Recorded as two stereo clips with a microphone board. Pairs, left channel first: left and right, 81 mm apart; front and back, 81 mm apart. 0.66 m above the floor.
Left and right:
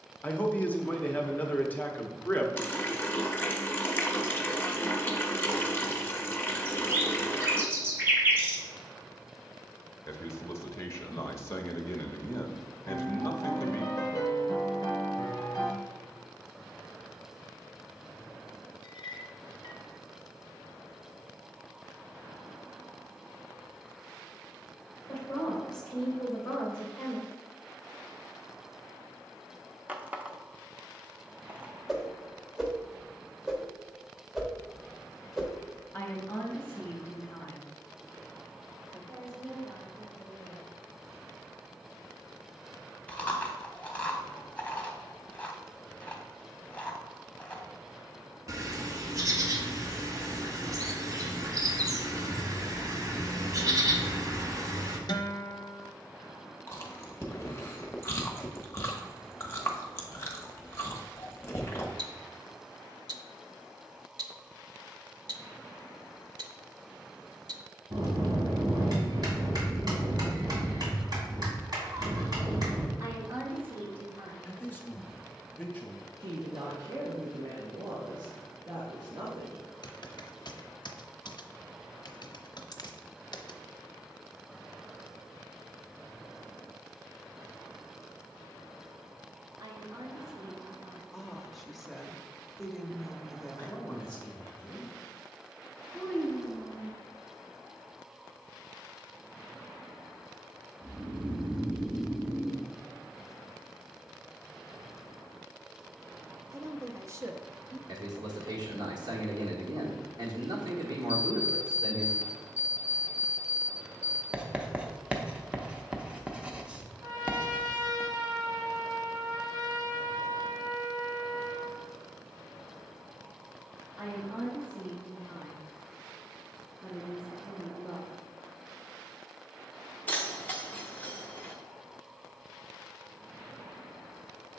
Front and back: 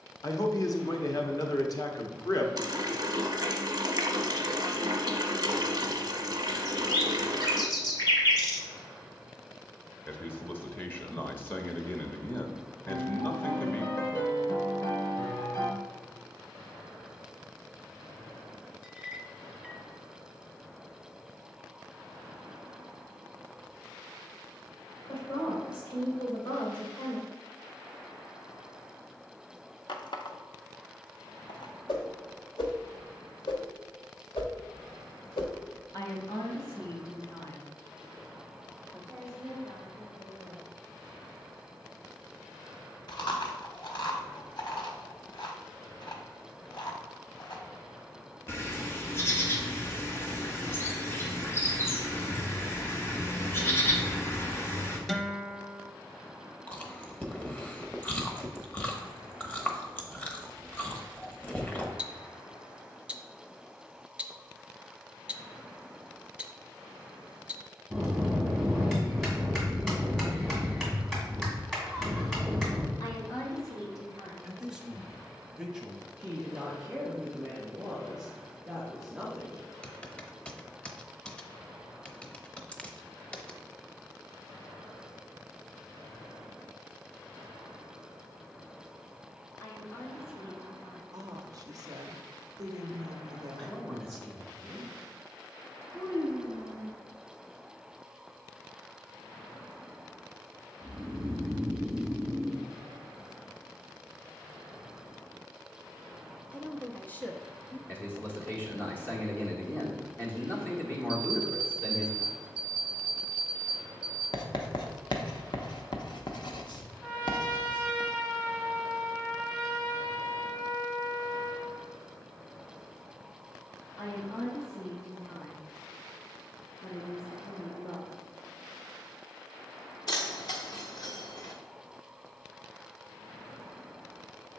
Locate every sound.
0.2 s a man speaking: 25° left, 0.9 m
2.6 s a running tap: 155° left, 0.8 m
6.7 s a bird: 30° right, 1.6 m
10.1 s a man speaking: 55° left, 0.8 m
12.9 s a piano: 45° left, 1.4 m
18.8 s a clink: 100° left, 0.6 m
25.1 s a woman speaking: 10° left, 2.5 m
29.9 s a running tap: 20° right, 0.6 m
31.9 s a whoosh: 5° right, 1.0 m
35.9 s a woman speaking: 30° left, 1.8 m
39.1 s a woman speaking: 30° right, 2.5 m
43.1 s chewing: 20° left, 1.1 m
48.5 s a bird: 55° right, 1.1 m
55.1 s a guitar: 85° left, 0.6 m
56.7 s chewing: 55° left, 0.9 m
62.0 s ticking: 105° right, 0.6 m
67.9 s a bell: 85° right, 2.0 m
73.0 s a woman speaking: 30° right, 2 m
74.4 s a man speaking: 105° left, 1.0 m
76.2 s a woman speaking: 95° right, 1.6 m
79.8 s typing on a keyboard: 75° left, 0.6 m
82.7 s a dropped coin: 70° left, 0.5 m
89.6 s a woman speaking: 55° right, 1.3 m
91.1 s a woman speaking: straight behind, 0.8 m
93.6 s a man speaking: 45° left, 1.0 m
95.9 s a child speaking: 15° left, 2.5 m
100.8 s snoring: 95° right, 1.6 m
106.5 s a woman speaking: 60° right, 0.7 m
107.9 s a man speaking: 65° right, 1.6 m
111.1 s an alarm clock: 35° left, 1.2 m
114.3 s writing: 15° right, 0.7 m
117.0 s a trumpet: 75° right, 2.5 m
124.0 s a woman speaking: 25° right, 1.0 m
130.1 s keys jangling: 25° left, 0.9 m